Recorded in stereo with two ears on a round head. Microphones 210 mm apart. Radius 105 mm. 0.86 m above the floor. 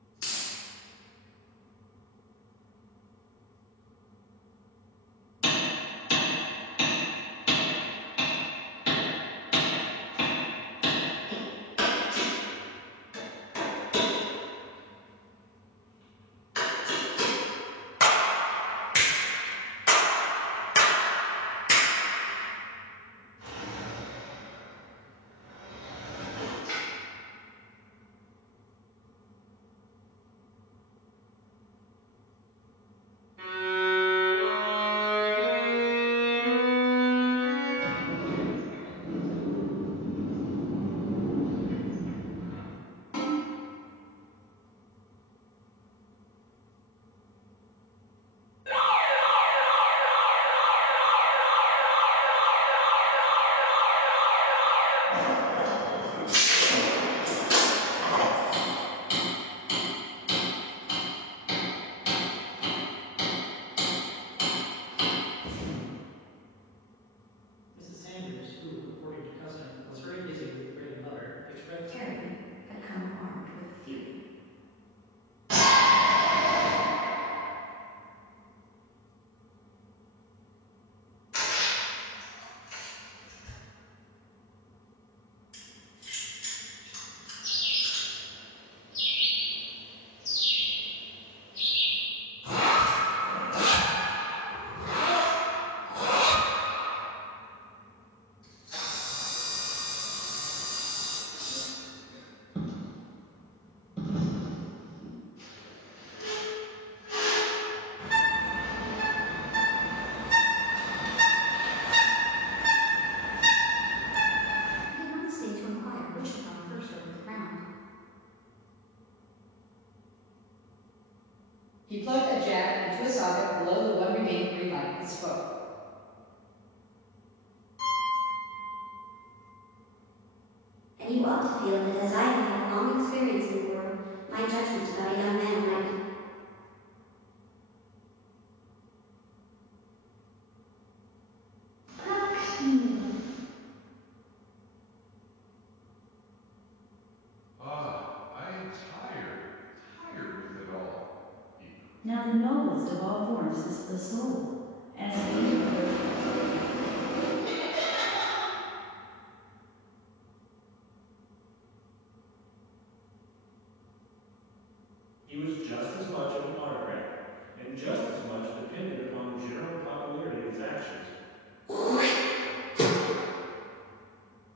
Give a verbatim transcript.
Missus Sanders, who, according to Cousin, was very busy with bread and butter, expressed... Terry had come armed with a theory. He did not stay to inquire which had gone first over the ground. He plugged a jack into a socket below the one remaining green light and spoke. And you ought to feel that as I have had long experience in the world, my judgment about a young man might be... Proxima. Ah, I am tired, tired with it all. He... Now the noblest of all forms is the soul, as we were... He was just as much of an autocrat, and just as much depended upon the general popularity of his actions.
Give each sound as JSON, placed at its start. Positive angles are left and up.
{"t": 0.2, "sound": "a dropped coin", "side_deg": 55, "distance_m": 0.6}
{"t": 5.4, "sound": "hammering", "side_deg": 75, "distance_m": 1.2}
{"t": 11.3, "sound": "hammering", "side_deg": 35, "distance_m": 1.0}
{"t": 18.0, "sound": "a clap", "side_deg": 40, "distance_m": 0.8}
{"t": 23.4, "sound": "a drawer", "side_deg": -55, "distance_m": 0.7}
{"t": 26.7, "sound": "a snare drum", "side_deg": 10, "distance_m": 0.8}
{"t": 33.4, "sound": "a violin", "side_deg": -15, "distance_m": 1.4}
{"t": 37.8, "sound": "a sliding door", "side_deg": -5, "distance_m": 1.5}
{"t": 43.1, "sound": "a snare drum", "side_deg": 70, "distance_m": 1.1}
{"t": 48.7, "sound": "an alarm", "side_deg": 45, "distance_m": 1.0}
{"t": 55.1, "sound": "a splash", "side_deg": -15, "distance_m": 1.1}
{"t": 58.5, "sound": "hammering", "side_deg": 75, "distance_m": 1.5}
{"t": 65.4, "sound": "a thud", "side_deg": -20, "distance_m": 0.9}
{"t": 67.7, "sound": "a man speaking", "side_deg": 60, "distance_m": 1.2}
{"t": 71.9, "sound": "a woman speaking", "side_deg": 0, "distance_m": 0.6}
{"t": 75.5, "sound": "a shout", "side_deg": -55, "distance_m": 0.6}
{"t": 81.3, "sound": "a splash", "side_deg": 65, "distance_m": 0.8}
{"t": 85.5, "sound": "crushing", "side_deg": 50, "distance_m": 1.5}
{"t": 87.4, "sound": "a bird", "side_deg": 30, "distance_m": 0.7}
{"t": 92.5, "sound": "a zipper", "side_deg": 70, "distance_m": 1.4}
{"t": 98.4, "sound": "a camera shutter", "side_deg": 20, "distance_m": 0.7}
{"t": 102.5, "sound": "a dropped coin", "side_deg": -5, "distance_m": 0.9}
{"t": 105.4, "sound": "a squeak", "side_deg": 50, "distance_m": 1.0}
{"t": 108.0, "sound": "a bird", "side_deg": 5, "distance_m": 1.5}
{"t": 114.9, "sound": "a woman speaking", "side_deg": -5, "distance_m": 0.6}
{"t": 121.9, "sound": "a woman speaking", "side_deg": -5, "distance_m": 0.7}
{"t": 127.8, "sound": "a piano", "side_deg": 20, "distance_m": 0.9}
{"t": 131.0, "sound": "a woman speaking", "side_deg": -40, "distance_m": 0.9}
{"t": 141.9, "sound": "a child speaking", "side_deg": -40, "distance_m": 0.6}
{"t": 147.6, "sound": "a man speaking", "side_deg": 25, "distance_m": 1.1}
{"t": 152.0, "sound": "a woman speaking", "side_deg": 40, "distance_m": 1.3}
{"t": 155.1, "sound": "dishes clattering", "side_deg": 75, "distance_m": 0.9}
{"t": 157.4, "sound": "laughter", "side_deg": 25, "distance_m": 1.3}
{"t": 165.3, "sound": "a man speaking", "side_deg": -60, "distance_m": 1.2}
{"t": 171.7, "sound": "throat clearing", "side_deg": 25, "distance_m": 0.5}